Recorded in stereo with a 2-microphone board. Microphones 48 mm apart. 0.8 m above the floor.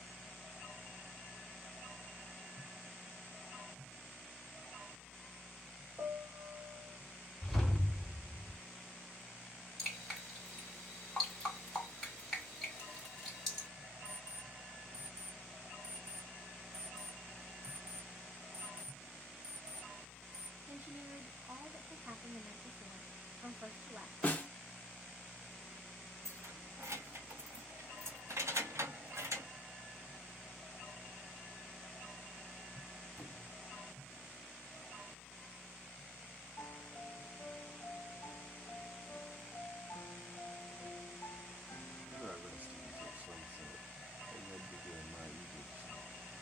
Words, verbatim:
And she narrated all that had happened the night before, from first to last.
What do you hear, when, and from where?
6.0 s a piano: 40° right (ahead or behind), 1.1 m
7.4 s a whoosh: 5° left (ahead or behind), 2 m
9.8 s dripping: 10° left (ahead or behind), 1.8 m
14.1 s an alarm clock: 10° left (ahead or behind), 1.6 m
20.7 s a woman speaking: 35° right (ahead or behind), 1.0 m
24.2 s a snare drum: 30° left (ahead or behind), 0.9 m
26.2 s keys jangling: 80° right, 0.6 m
33.2 s a squeak: 5° right (ahead or behind), 1.8 m
36.6 s a piano: 50° left (ahead or behind), 1.0 m
42.1 s a man speaking: 25° right (ahead or behind), 1.0 m